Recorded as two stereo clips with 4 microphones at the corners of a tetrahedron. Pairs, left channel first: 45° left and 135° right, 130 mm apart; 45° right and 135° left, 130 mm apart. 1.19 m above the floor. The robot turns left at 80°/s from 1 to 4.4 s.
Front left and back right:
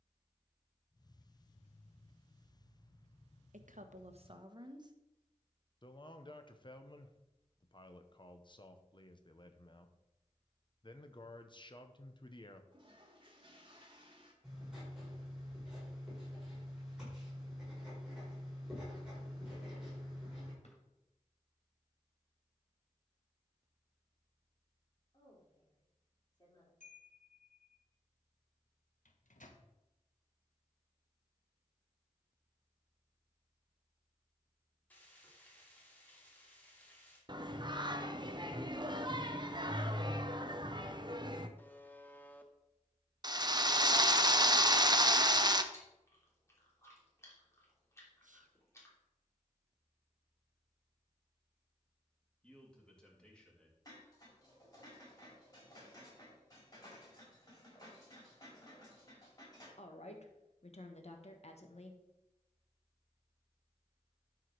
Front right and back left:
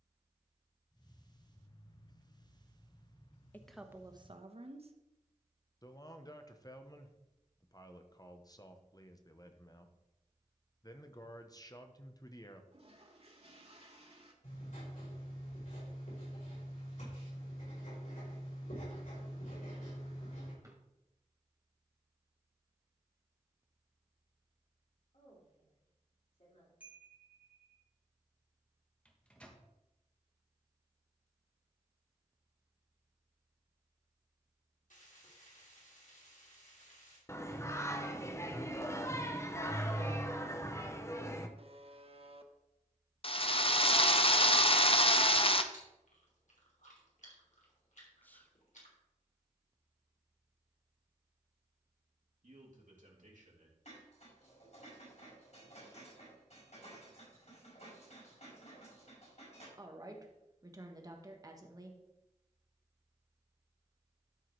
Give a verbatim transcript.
A couple of sovereigns? So long, Doctor Feldman, the pilot called softly as they let him out. Then the guards shoved him through the air. Oh, yeah, said Mother. Yield to the temptation, eh? All right, returned the doctor absently.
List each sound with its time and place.
3.5 s a woman speaking: 120° right, 1.0 m; by 5.0 s 170° left, 1.0 m
5.8 s a man speaking: 5° left, 0.9 m
12.7 s a toilet flushing: 175° left, 1.5 m
14.4 s writing: 50° right, 5.5 m
20.6 s a drawer: 70° left, 2 m
25.1 s a woman speaking: 10° right, 4 m
26.8 s a chime: 55° left, 3 m
29.1 s a microwave: 35° left, 1.2 m
34.9 s frying: 30° right, 3 m
37.3 s singing: 100° right, 0.7 m
41.6 s a buzzer: 115° left, 0.8 m
43.2 s a drill: 80° right, 0.6 m
45.7 s chewing: 25° right, 3 m
48.2 s whispering: 120° right, 1.0 m
52.4 s a man speaking: 130° left, 2 m
53.9 s dishes clattering: 15° right, 4.5 m
59.8 s a woman speaking: 75° left, 1.5 m